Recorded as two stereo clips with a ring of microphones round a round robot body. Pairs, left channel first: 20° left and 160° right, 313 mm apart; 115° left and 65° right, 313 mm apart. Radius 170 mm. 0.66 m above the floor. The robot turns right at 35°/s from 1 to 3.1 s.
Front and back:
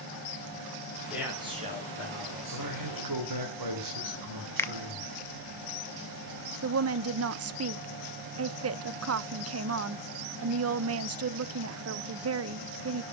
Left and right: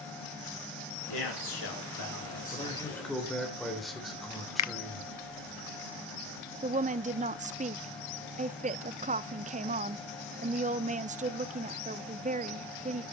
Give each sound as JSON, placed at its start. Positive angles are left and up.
{"t": 1.1, "sound": "a man speaking", "azimuth_deg": 115, "distance_m": 8.0}
{"t": 2.5, "sound": "a man speaking", "azimuth_deg": 180, "distance_m": 3.0}
{"t": 4.6, "sound": "a finger snap", "azimuth_deg": 105, "distance_m": 0.9}
{"t": 6.6, "sound": "a woman speaking", "azimuth_deg": -130, "distance_m": 0.8}